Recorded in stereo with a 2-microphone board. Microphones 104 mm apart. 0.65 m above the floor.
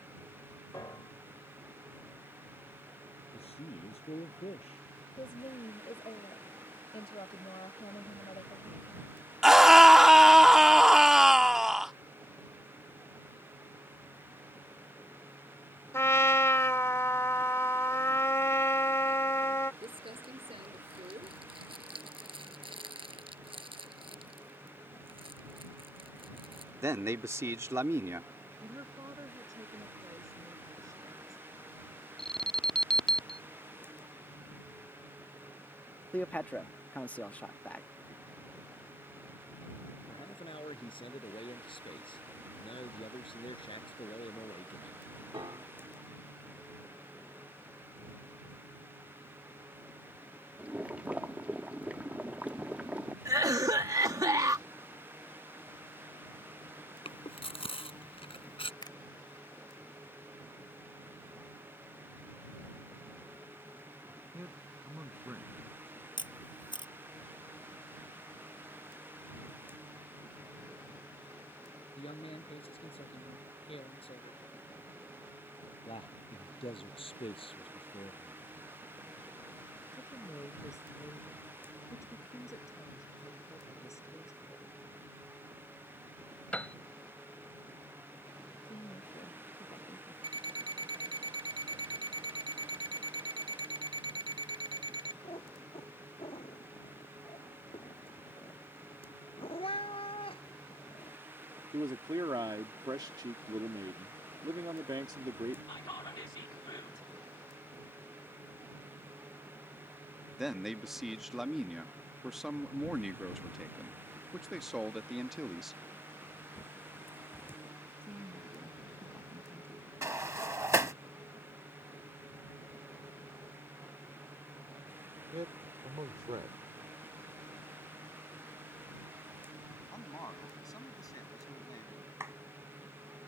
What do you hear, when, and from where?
0.7 s a piano: 45° left (ahead or behind)
3.3 s a man speaking: 85° left
5.2 s a woman speaking: 65° left (ahead or behind)
9.4 s a scream: 5° right (ahead or behind)
15.9 s a trumpet: 25° left (ahead or behind)
19.8 s crumpling: 65° right (ahead or behind)
26.8 s a man speaking: 30° right (ahead or behind)
28.6 s a woman speaking: 35° right (ahead or behind)
32.2 s an alarm: 5° left (ahead or behind)
36.1 s a man speaking: 15° left (ahead or behind)
40.1 s a man speaking: 60° left (ahead or behind)
45.3 s a piano: 55° right (ahead or behind)
50.6 s boiling: 15° right (ahead or behind)
53.2 s a cough: 35° right (ahead or behind)
57.0 s chewing: 70° left (ahead or behind)
58.8 s a finger snap: 50° left (ahead or behind)
64.3 s a man speaking: 20° right (ahead or behind)
66.2 s a camera shutter: 50° left (ahead or behind)
71.9 s a man speaking: 75° left (ahead or behind)
75.8 s a man speaking: 65° left (ahead or behind)
79.9 s a woman speaking: 30° left (ahead or behind)
86.5 s a piano: 15° left (ahead or behind)
88.7 s a woman speaking: 60° left (ahead or behind)
90.2 s an alarm clock: 60° right (ahead or behind)
95.2 s a cat meowing: 70° left (ahead or behind)
101.7 s a man speaking: 45° right (ahead or behind)
105.7 s whispering: 50° left (ahead or behind)
110.4 s a man speaking: 5° right (ahead or behind)
116.5 s a bird: 25° left (ahead or behind)
118.0 s a woman speaking: 20° right (ahead or behind)
120.0 s a sliding door: 30° right (ahead or behind)
125.3 s a man speaking: 65° right (ahead or behind)
129.9 s a man speaking: 40° left (ahead or behind)
132.2 s a clap: 25° right (ahead or behind)